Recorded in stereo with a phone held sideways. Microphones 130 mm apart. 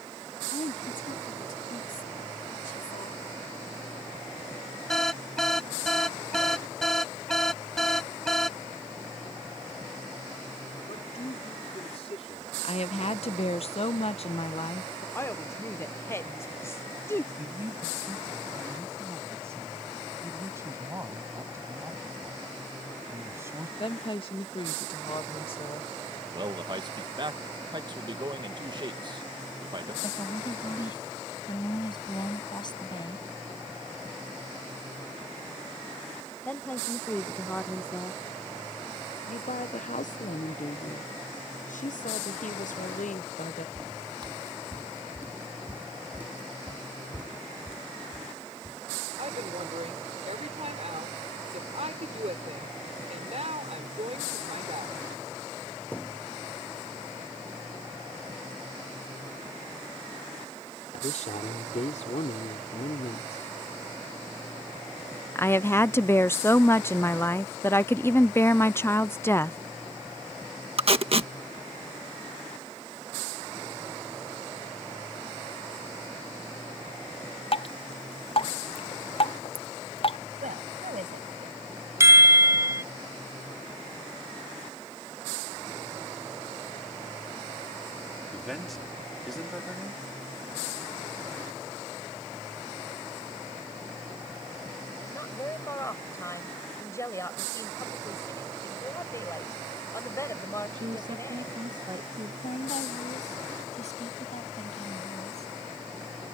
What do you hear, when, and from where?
0.5 s a woman speaking: 90° left
4.9 s an alarm: 5° left (ahead or behind)
10.9 s a man speaking: 50° left (ahead or behind)
12.6 s a woman speaking: 50° left (ahead or behind)
15.2 s a woman speaking: 20° left (ahead or behind)
17.4 s a man speaking: 20° right (ahead or behind)
23.8 s a woman speaking: 45° left (ahead or behind)
26.4 s a man speaking: 35° right (ahead or behind)
30.0 s a woman speaking: 35° left (ahead or behind)
36.5 s a woman speaking: 15° left (ahead or behind)
39.3 s a woman speaking: 75° left (ahead or behind)
43.8 s footsteps: 35° right (ahead or behind); by 48.8 s 5° right (ahead or behind)
49.2 s a woman speaking: 55° right (ahead or behind)
55.9 s a thud: 10° left (ahead or behind)
60.9 s a man speaking: 65° left (ahead or behind)
65.3 s a woman speaking: 20° left (ahead or behind)
70.8 s tape being pulled: 50° right (ahead or behind)
77.5 s dripping: 45° left (ahead or behind)
80.4 s a woman speaking: 70° right (ahead or behind)
82.0 s a chime: 20° right (ahead or behind)
88.3 s a man speaking: centre (ahead or behind)
95.0 s a woman speaking: 20° left (ahead or behind)
100.7 s a woman speaking: 35° right (ahead or behind)
102.4 s a woman speaking: 60° left (ahead or behind)